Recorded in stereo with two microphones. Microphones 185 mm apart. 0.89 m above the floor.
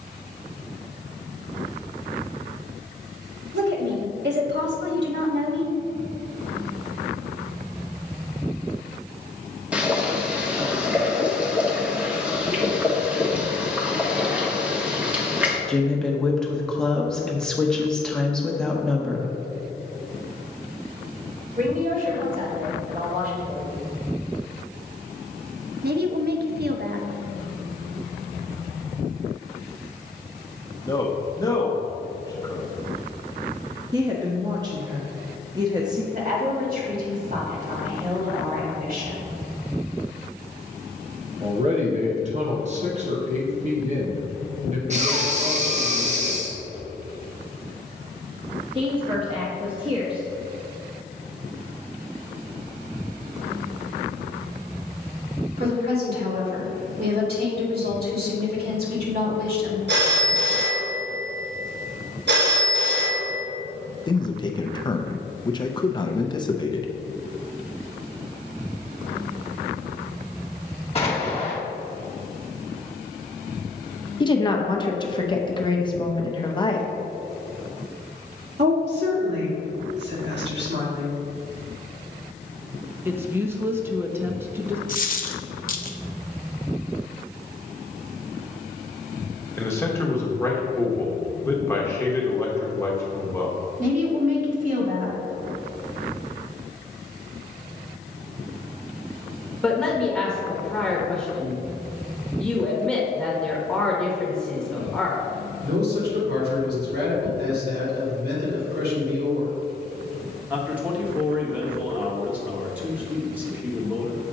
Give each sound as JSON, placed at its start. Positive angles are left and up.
{"t": 3.5, "sound": "a woman speaking", "side_deg": -70, "distance_m": 1.6}
{"t": 9.7, "sound": "boiling", "side_deg": -5, "distance_m": 1.2}
{"t": 15.7, "sound": "a woman speaking", "side_deg": 5, "distance_m": 0.8}
{"t": 21.6, "sound": "a woman speaking", "side_deg": -50, "distance_m": 2.0}
{"t": 25.8, "sound": "a woman speaking", "side_deg": -60, "distance_m": 0.6}
{"t": 30.9, "sound": "a man speaking", "side_deg": 20, "distance_m": 1.0}
{"t": 33.9, "sound": "a woman speaking", "side_deg": -20, "distance_m": 0.8}
{"t": 36.1, "sound": "a woman speaking", "side_deg": -50, "distance_m": 1.9}
{"t": 41.4, "sound": "a man speaking", "side_deg": -40, "distance_m": 0.9}
{"t": 44.9, "sound": "breathing", "side_deg": -40, "distance_m": 0.7}
{"t": 48.8, "sound": "a woman speaking", "side_deg": -30, "distance_m": 0.9}
{"t": 55.6, "sound": "a woman speaking", "side_deg": -55, "distance_m": 1.9}
{"t": 59.9, "sound": "a phone ringing", "side_deg": -70, "distance_m": 0.9}
{"t": 64.1, "sound": "a man speaking", "side_deg": 25, "distance_m": 0.5}
{"t": 71.0, "sound": "an explosion", "side_deg": 35, "distance_m": 1.5}
{"t": 74.2, "sound": "a woman speaking", "side_deg": 25, "distance_m": 0.7}
{"t": 78.6, "sound": "a woman speaking", "side_deg": -70, "distance_m": 1.8}
{"t": 83.0, "sound": "a woman speaking", "side_deg": -10, "distance_m": 0.7}
{"t": 84.9, "sound": "a dropped coin", "side_deg": 50, "distance_m": 0.6}
{"t": 89.6, "sound": "a man speaking", "side_deg": 15, "distance_m": 1.0}
{"t": 93.8, "sound": "a woman speaking", "side_deg": -45, "distance_m": 1.9}
{"t": 99.6, "sound": "a man speaking", "side_deg": 5, "distance_m": 1.0}
{"t": 105.6, "sound": "a man speaking", "side_deg": -60, "distance_m": 2.5}
{"t": 110.5, "sound": "a man speaking", "side_deg": -10, "distance_m": 1.3}